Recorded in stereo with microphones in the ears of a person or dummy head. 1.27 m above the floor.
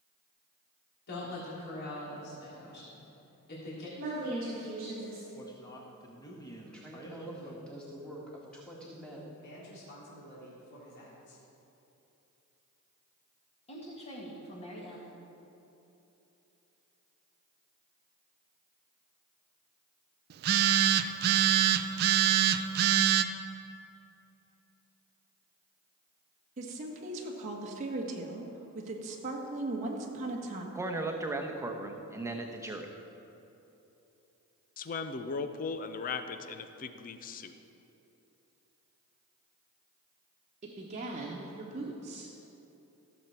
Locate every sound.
1.1 s a woman speaking: 60° left (ahead or behind), 3 m
4.0 s a woman speaking: 50° right (ahead or behind), 2 m
5.3 s a man speaking: 25° left (ahead or behind), 1.5 m
6.7 s a woman speaking: 10° left (ahead or behind), 2.0 m
9.3 s a man speaking: 65° left (ahead or behind), 3 m
13.7 s a woman speaking: 35° left (ahead or behind), 1.7 m
20.3 s a phone buzzing: 50° right (ahead or behind), 0.5 m
26.6 s a woman speaking: 40° right (ahead or behind), 1.6 m
30.8 s a man speaking: 10° right (ahead or behind), 0.9 m
34.8 s a man speaking: 45° left (ahead or behind), 0.5 m
40.6 s a woman speaking: 30° right (ahead or behind), 1.1 m